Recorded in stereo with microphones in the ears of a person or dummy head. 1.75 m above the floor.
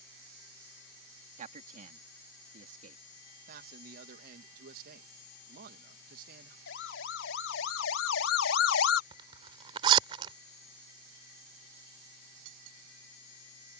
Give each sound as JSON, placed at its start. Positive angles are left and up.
{"t": 1.4, "sound": "a man speaking", "side_deg": -40}
{"t": 3.5, "sound": "a man speaking", "side_deg": -60}
{"t": 6.7, "sound": "a siren", "side_deg": 70}
{"t": 9.1, "sound": "a zipper", "side_deg": -35}
{"t": 12.4, "sound": "cutlery clinking", "side_deg": -70}